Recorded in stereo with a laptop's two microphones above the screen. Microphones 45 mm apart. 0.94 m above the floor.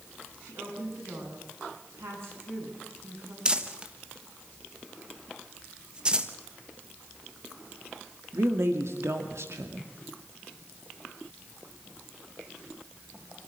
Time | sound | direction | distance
0.5 | a woman speaking | 70° right (ahead or behind) | 8 m
3.5 | crumpling | 20° right (ahead or behind) | 1.1 m
8.3 | a woman speaking | 70° right (ahead or behind) | 2 m